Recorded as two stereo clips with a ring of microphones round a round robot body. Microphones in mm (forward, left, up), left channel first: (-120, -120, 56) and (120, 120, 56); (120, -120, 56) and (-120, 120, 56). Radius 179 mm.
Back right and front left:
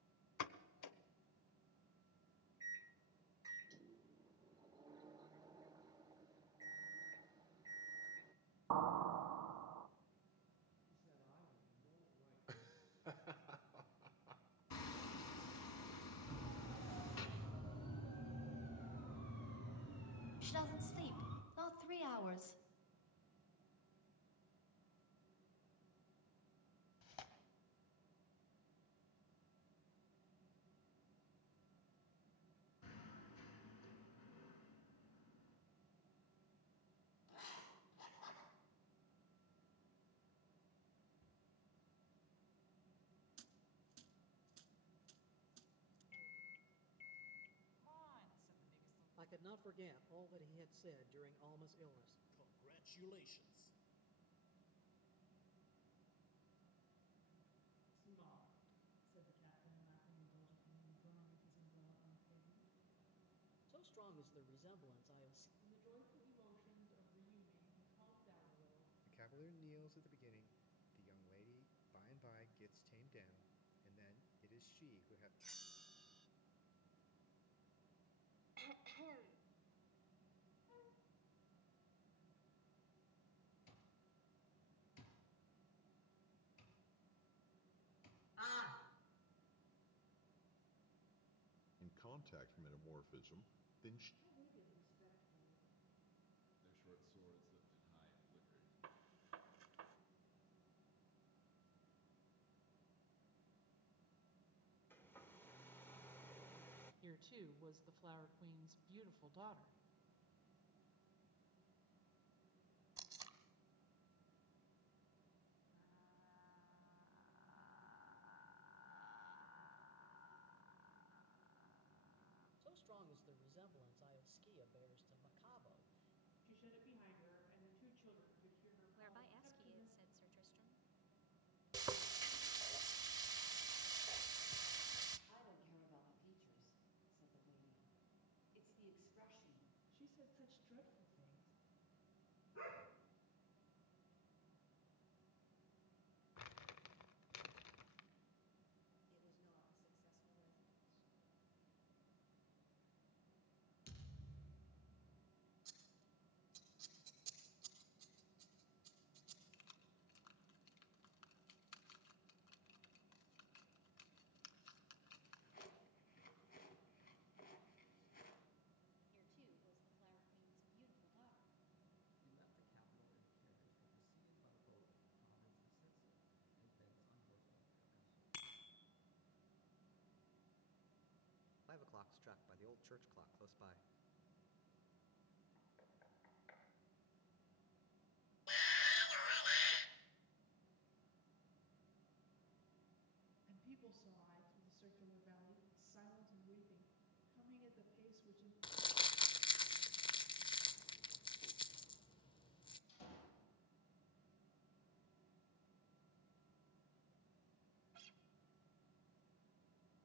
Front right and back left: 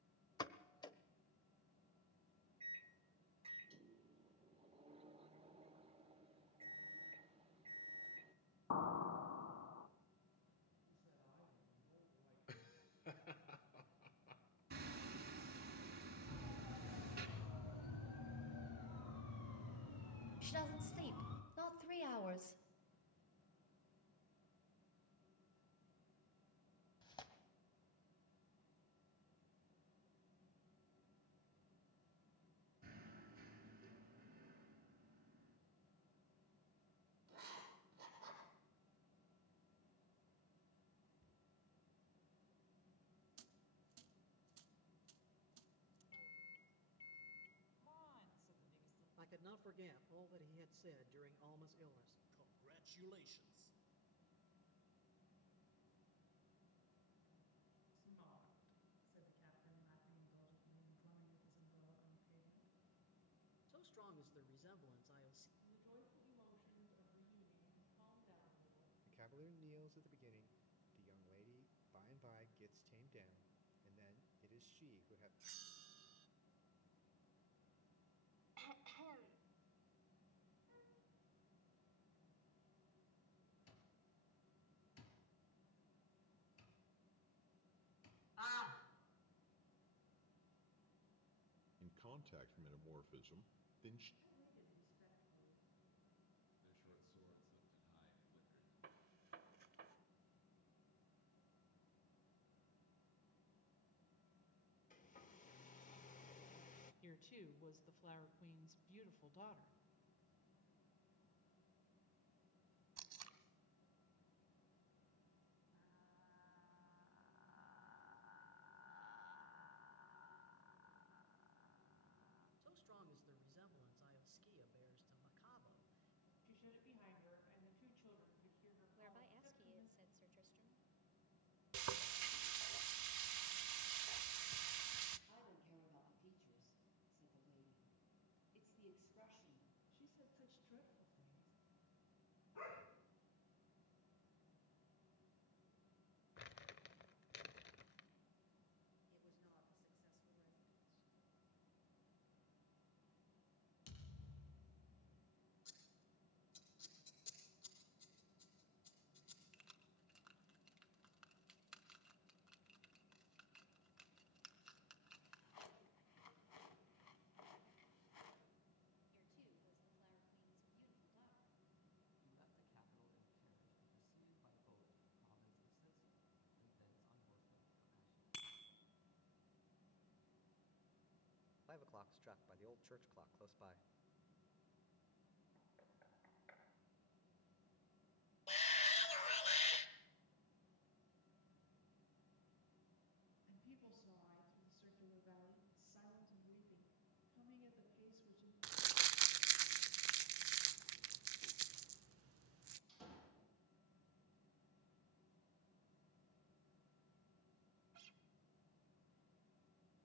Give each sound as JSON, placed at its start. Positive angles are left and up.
{"t": 0.4, "sound": "a pop", "azimuth_deg": -120, "distance_m": 0.9}
{"t": 2.6, "sound": "a microwave", "azimuth_deg": 100, "distance_m": 0.7}
{"t": 8.7, "sound": "an explosion", "azimuth_deg": 10, "distance_m": 0.9}
{"t": 10.9, "sound": "a man speaking", "azimuth_deg": -45, "distance_m": 6.5}
{"t": 12.5, "sound": "laughter", "azimuth_deg": -20, "distance_m": 1.6}
{"t": 14.7, "sound": "hammering", "azimuth_deg": -160, "distance_m": 2.5}
{"t": 16.3, "sound": "a siren", "azimuth_deg": -50, "distance_m": 5.5}
{"t": 20.4, "sound": "a woman speaking", "azimuth_deg": -110, "distance_m": 2.0}
{"t": 27.0, "sound": "tearing paper", "azimuth_deg": -120, "distance_m": 1.5}
{"t": 32.8, "sound": "knocking", "azimuth_deg": -160, "distance_m": 3.0}
{"t": 37.3, "sound": "writing", "azimuth_deg": -160, "distance_m": 5.0}
{"t": 41.2, "sound": "a cupboard door", "azimuth_deg": -155, "distance_m": 5.0}
{"t": 43.4, "sound": "a dropped coin", "azimuth_deg": 100, "distance_m": 0.8}
{"t": 46.1, "sound": "a microwave", "azimuth_deg": -100, "distance_m": 0.7}
{"t": 47.8, "sound": "a woman speaking", "azimuth_deg": 25, "distance_m": 3.5}
{"t": 49.2, "sound": "a man speaking", "azimuth_deg": 110, "distance_m": 0.9}
{"t": 52.3, "sound": "a man speaking", "azimuth_deg": 170, "distance_m": 1.3}
{"t": 58.0, "sound": "a woman speaking", "azimuth_deg": -60, "distance_m": 5.0}
{"t": 63.7, "sound": "a man speaking", "azimuth_deg": -75, "distance_m": 1.8}
{"t": 65.6, "sound": "a woman speaking", "azimuth_deg": -40, "distance_m": 6.5}
{"t": 69.0, "sound": "a man speaking", "azimuth_deg": -175, "distance_m": 0.9}
{"t": 75.4, "sound": "a bell", "azimuth_deg": 135, "distance_m": 0.6}
{"t": 78.6, "sound": "throat clearing", "azimuth_deg": 105, "distance_m": 1.1}
{"t": 80.7, "sound": "a flute", "azimuth_deg": -160, "distance_m": 2.5}
{"t": 83.7, "sound": "an alarm clock", "azimuth_deg": -95, "distance_m": 3.5}
{"t": 88.4, "sound": "a scream", "azimuth_deg": -80, "distance_m": 3.0}
{"t": 91.8, "sound": "a man speaking", "azimuth_deg": 170, "distance_m": 0.8}
{"t": 94.2, "sound": "a woman speaking", "azimuth_deg": -60, "distance_m": 5.5}
{"t": 96.6, "sound": "a man speaking", "azimuth_deg": -45, "distance_m": 3.5}
{"t": 98.8, "sound": "a gunshot", "azimuth_deg": 80, "distance_m": 1.5}
{"t": 104.9, "sound": "a hair dryer", "azimuth_deg": -60, "distance_m": 1.2}
{"t": 107.0, "sound": "a woman speaking", "azimuth_deg": -15, "distance_m": 1.5}
{"t": 113.0, "sound": "tape being pulled", "azimuth_deg": 120, "distance_m": 1.6}
{"t": 115.7, "sound": "frying", "azimuth_deg": -90, "distance_m": 1.9}
{"t": 122.6, "sound": "a man speaking", "azimuth_deg": 110, "distance_m": 1.5}
{"t": 126.5, "sound": "a woman speaking", "azimuth_deg": -85, "distance_m": 9.0}
{"t": 129.0, "sound": "a woman speaking", "azimuth_deg": 75, "distance_m": 1.2}
{"t": 131.7, "sound": "frying", "azimuth_deg": 120, "distance_m": 1.0}
{"t": 135.3, "sound": "a woman speaking", "azimuth_deg": -115, "distance_m": 8.5}
{"t": 139.9, "sound": "a woman speaking", "azimuth_deg": -45, "distance_m": 5.0}
{"t": 142.6, "sound": "a dog barking", "azimuth_deg": -80, "distance_m": 7.0}
{"t": 146.4, "sound": "crumpling", "azimuth_deg": -100, "distance_m": 0.9}
{"t": 149.1, "sound": "a woman speaking", "azimuth_deg": -60, "distance_m": 6.0}
{"t": 153.9, "sound": "a thud", "azimuth_deg": -70, "distance_m": 5.5}
{"t": 155.7, "sound": "scissors", "azimuth_deg": 15, "distance_m": 5.0}
{"t": 159.5, "sound": "keys jangling", "azimuth_deg": -135, "distance_m": 1.4}
{"t": 165.1, "sound": "a drawer", "azimuth_deg": -70, "distance_m": 1.8}
{"t": 169.1, "sound": "a woman speaking", "azimuth_deg": -25, "distance_m": 7.0}
{"t": 172.2, "sound": "a man speaking", "azimuth_deg": -80, "distance_m": 3.0}
{"t": 178.3, "sound": "a bicycle bell", "azimuth_deg": -120, "distance_m": 3.5}
{"t": 181.7, "sound": "a man speaking", "azimuth_deg": 50, "distance_m": 1.1}
{"t": 185.6, "sound": "knocking", "azimuth_deg": -130, "distance_m": 4.0}
{"t": 188.5, "sound": "a shout", "azimuth_deg": -105, "distance_m": 1.3}
{"t": 193.5, "sound": "a woman speaking", "azimuth_deg": -40, "distance_m": 6.5}
{"t": 198.6, "sound": "crumpling", "azimuth_deg": 155, "distance_m": 0.5}
{"t": 202.9, "sound": "a door slam", "azimuth_deg": -135, "distance_m": 7.5}
{"t": 207.9, "sound": "a guitar", "azimuth_deg": 90, "distance_m": 0.9}